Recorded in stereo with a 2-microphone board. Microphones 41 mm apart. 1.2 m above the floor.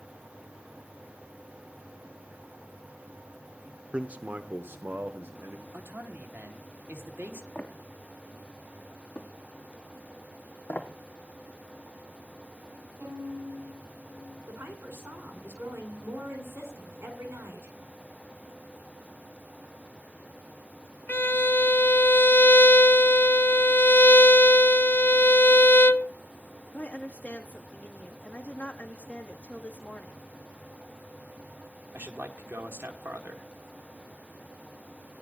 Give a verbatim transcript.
Prince Michael smiled his hand. Autonomy, then, is the base. The Piper's song is growing more insistent every night. I understand something in you, and I did not understand it till this morning. I should like to go a step farther.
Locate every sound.
3.9 s a man speaking: 30° right (ahead or behind), 0.7 m; by 5.6 s 70° right (ahead or behind), 1.7 m
5.7 s a man speaking: 65° right (ahead or behind), 1.9 m
7.5 s footsteps: 35° left (ahead or behind), 4.5 m; by 10.9 s 45° left (ahead or behind), 2.5 m
13.0 s a violin: 85° right, 8 m
14.5 s a woman speaking: 85° right, 4 m
21.1 s a violin: 50° left (ahead or behind), 0.5 m
26.7 s a woman speaking: 40° left (ahead or behind), 1.8 m
31.9 s a man speaking: 70° right (ahead or behind), 2 m